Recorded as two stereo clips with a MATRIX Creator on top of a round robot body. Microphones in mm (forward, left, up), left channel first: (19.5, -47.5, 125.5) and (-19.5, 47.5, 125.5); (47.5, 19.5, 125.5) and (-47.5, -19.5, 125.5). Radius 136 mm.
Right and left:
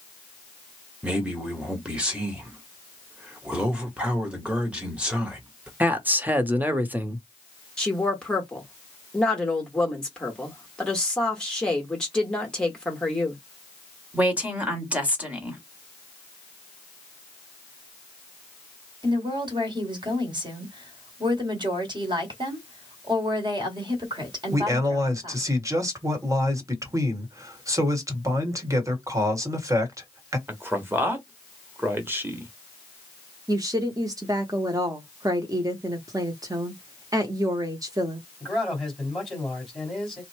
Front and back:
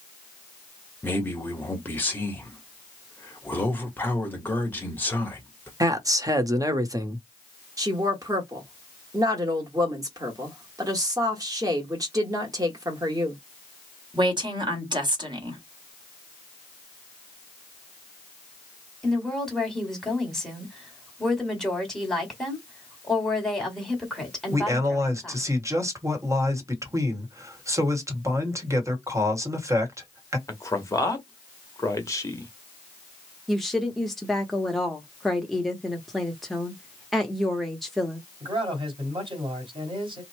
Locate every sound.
1.0 s a man speaking: 50° left, 1.4 m
5.8 s a man speaking: 175° left, 1.0 m
7.8 s a woman speaking: 145° right, 1.4 m
14.1 s a woman speaking: 175° right, 1.9 m
19.0 s a woman speaking: 105° left, 2.0 m
24.5 s a man speaking: 155° left, 1.6 m
30.5 s a man speaking: 60° left, 1.4 m
33.5 s a woman speaking: 110° left, 0.9 m
38.4 s a man speaking: 160° right, 2 m